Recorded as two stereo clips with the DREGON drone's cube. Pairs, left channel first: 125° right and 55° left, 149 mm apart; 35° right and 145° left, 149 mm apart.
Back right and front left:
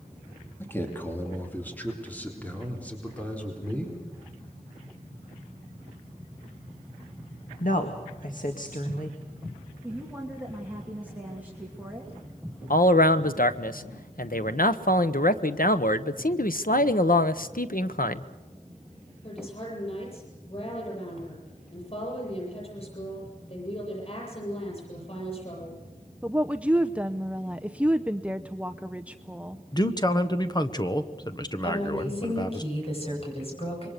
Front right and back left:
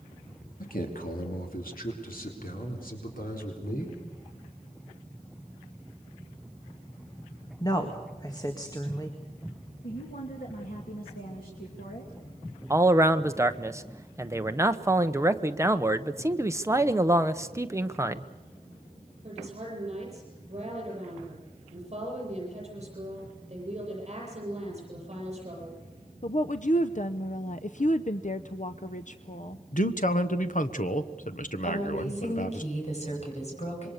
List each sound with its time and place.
0.6 s a man speaking: 50° right, 2.5 m; by 4.0 s 45° right, 5 m
7.6 s a woman speaking: 100° right, 2.0 m
9.8 s a woman speaking: 25° right, 3 m
12.7 s a man speaking: 145° right, 1.1 m
19.2 s a woman speaking: 170° right, 8 m
26.2 s a woman speaking: 25° right, 0.7 m
29.7 s a man speaking: 60° right, 1.3 m
31.6 s a woman speaking: 75° right, 9 m